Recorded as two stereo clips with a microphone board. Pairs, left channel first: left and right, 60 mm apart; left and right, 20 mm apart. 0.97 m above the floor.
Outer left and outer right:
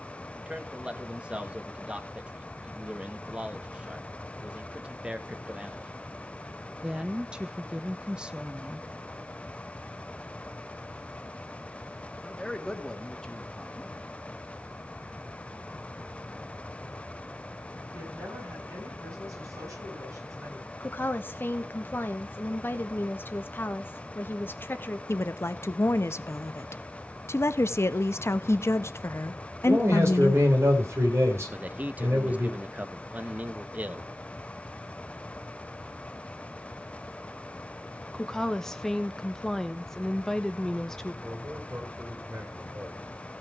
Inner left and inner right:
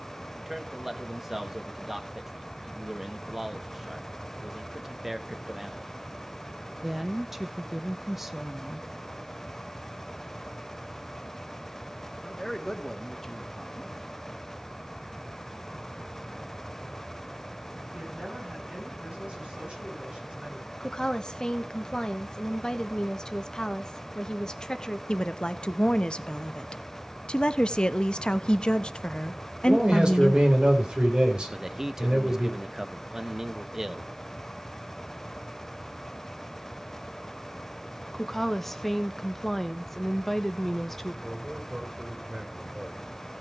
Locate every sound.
0.3 s a man speaking: 20° right (ahead or behind), 1.4 m
6.8 s a woman speaking: 15° right (ahead or behind), 1.0 m
12.2 s a man speaking: 15° left (ahead or behind), 1.8 m
17.9 s a woman speaking: 60° right (ahead or behind), 8.5 m
20.8 s a woman speaking: 35° left (ahead or behind), 1.0 m
25.1 s a woman speaking: 50° left (ahead or behind), 0.8 m
29.7 s a man speaking: 50° right (ahead or behind), 3.5 m
31.5 s a man speaking: 25° right (ahead or behind), 0.6 m
38.1 s a woman speaking: 10° left (ahead or behind), 1.0 m
41.2 s a man speaking: 40° right (ahead or behind), 2.5 m